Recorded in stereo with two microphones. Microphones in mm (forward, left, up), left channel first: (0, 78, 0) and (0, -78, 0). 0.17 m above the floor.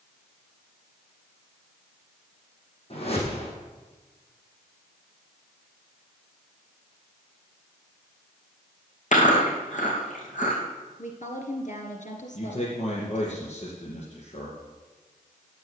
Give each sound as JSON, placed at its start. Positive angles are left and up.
{"t": 2.9, "sound": "a whoosh", "side_deg": 45, "distance_m": 4.0}
{"t": 9.1, "sound": "chewing", "side_deg": 60, "distance_m": 4.0}
{"t": 11.0, "sound": "a woman speaking", "side_deg": 60, "distance_m": 2.5}
{"t": 12.3, "sound": "a man speaking", "side_deg": 50, "distance_m": 3.0}